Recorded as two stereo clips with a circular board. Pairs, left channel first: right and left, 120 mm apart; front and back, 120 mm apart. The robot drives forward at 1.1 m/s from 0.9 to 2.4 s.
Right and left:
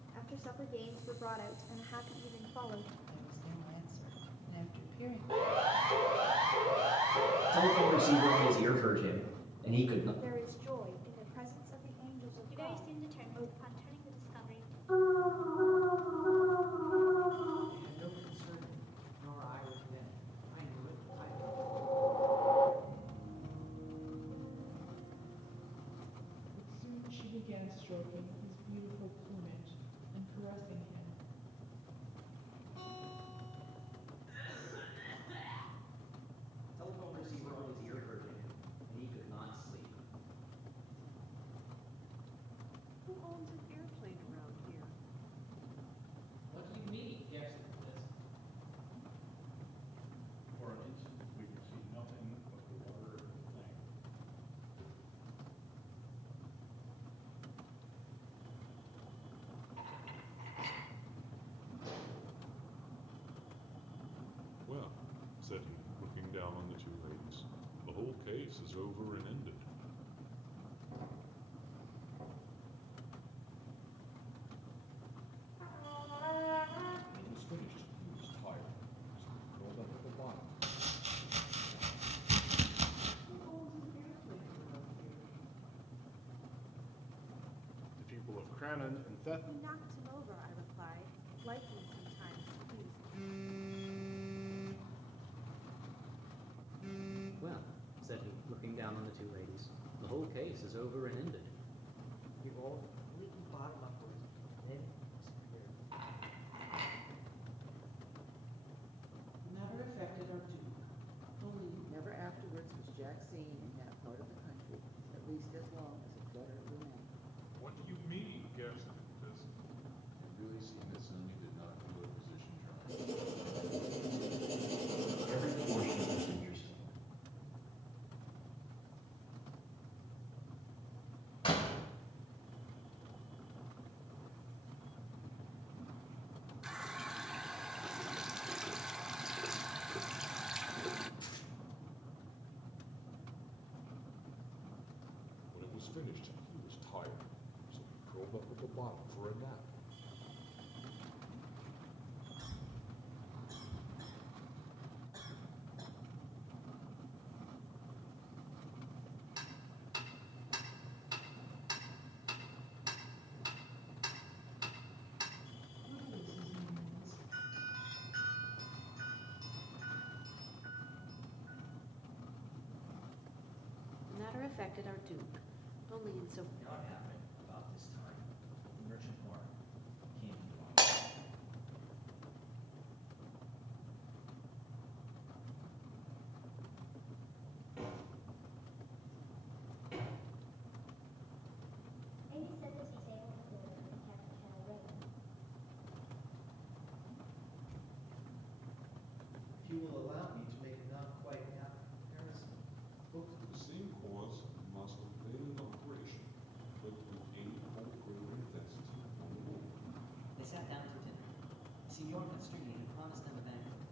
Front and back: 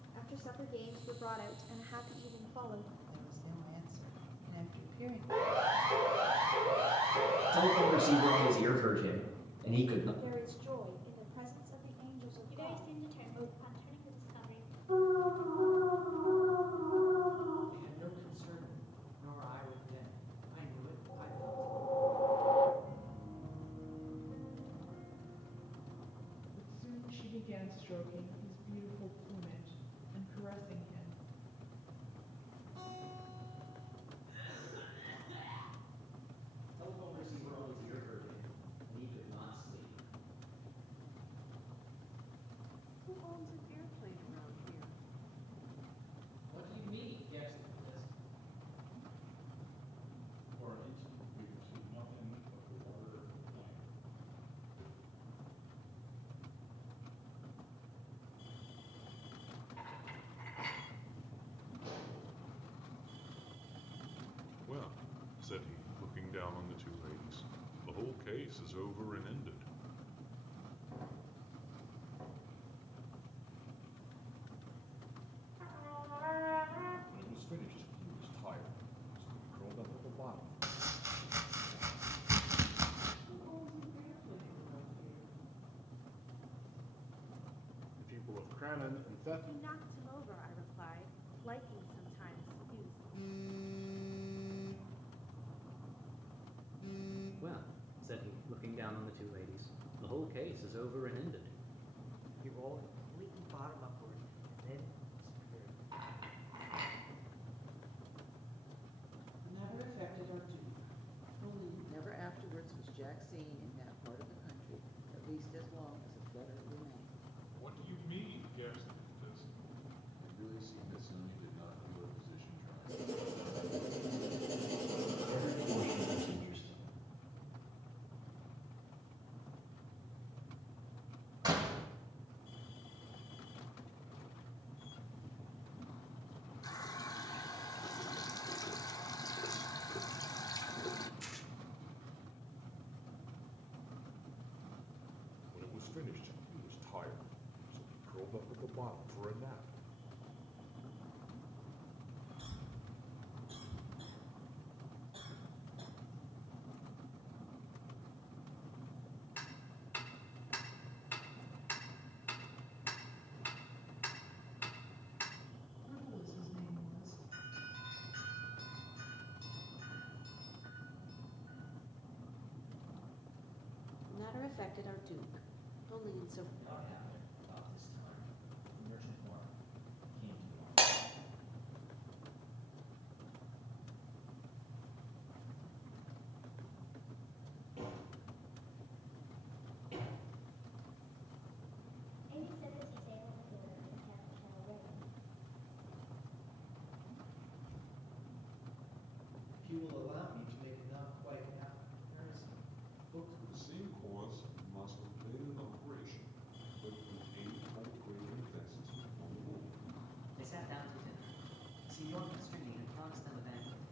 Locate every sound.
0.1 s a woman speaking: 20° right, 1.1 m; by 2.9 s 160° right, 1.1 m
3.1 s a woman speaking: 130° right, 2 m
5.3 s a siren: 125° left, 4 m; by 8.5 s 160° left, 4.5 m
7.5 s a man speaking: 135° left, 5 m
10.2 s a woman speaking: 155° left, 1.4 m
12.5 s a woman speaking: straight ahead, 2 m
14.9 s an alarm: straight behind, 9 m
17.7 s a man speaking: 145° left, 5 m
21.1 s a whoosh: 40° right, 1.1 m
22.8 s a piano: 110° left, 7 m
26.6 s a woman speaking: 75° left, 6 m
32.8 s a guitar: 140° left, 8 m
34.3 s a cough: 175° right, 6.5 m
36.8 s a man speaking: 170° right, 4.5 m
43.1 s a woman speaking: 25° left, 1.1 m
46.5 s a man speaking: 140° left, 8.5 m
50.6 s a man speaking: 165° right, 6.5 m
54.8 s a drawer: 135° left, 5.5 m
59.8 s a clink: 75° left, 5.5 m
61.8 s a pop: 145° left, 9.5 m
64.7 s a man speaking: 85° left, 1.1 m
70.8 s a crack: 110° left, 2.5 m
75.6 s a trumpet: 125° right, 1.9 m
77.1 s a man speaking: 110° right, 1.6 m
80.6 s chopping: 115° left, 0.6 m
83.3 s a woman speaking: 170° right, 4.5 m
88.0 s a man speaking: 165° right, 1.3 m
89.5 s a woman speaking: 55° left, 0.9 m
93.1 s a phone buzzing: 10° left, 1.0 m
97.4 s a man speaking: 125° left, 1.1 m
102.4 s a man speaking: 110° right, 1.6 m
105.9 s a clink: 130° left, 3 m
109.4 s a woman speaking: 145° left, 9 m
111.9 s a woman speaking: 75° left, 1.0 m
117.6 s a man speaking: 30° right, 2.5 m
120.2 s a man speaking: 140° left, 3.5 m
122.9 s writing: 125° left, 6 m
125.2 s a man speaking: 165° left, 10 m
131.4 s a door slam: 130° right, 2 m
136.6 s a running tap: 10° left, 0.5 m
141.2 s tearing paper: 85° right, 1.1 m
145.5 s a man speaking: 120° right, 1.3 m
152.4 s a cough: 150° left, 2.5 m
159.4 s ticking: 65° left, 1.3 m
165.9 s a woman speaking: 65° left, 8 m
167.3 s a doorbell: 145° left, 4 m
174.1 s a woman speaking: 15° left, 1.4 m
176.6 s a man speaking: 170° left, 8 m
180.8 s breaking glass: 140° left, 1.3 m
187.8 s a door slam: 175° left, 10 m
192.3 s a woman speaking: 150° left, 5 m
197.7 s tearing paper: straight ahead, 1.7 m
199.6 s a man speaking: 150° left, 8 m
203.4 s a man speaking: 130° left, 4.5 m
210.4 s a man speaking: 120° left, 3.5 m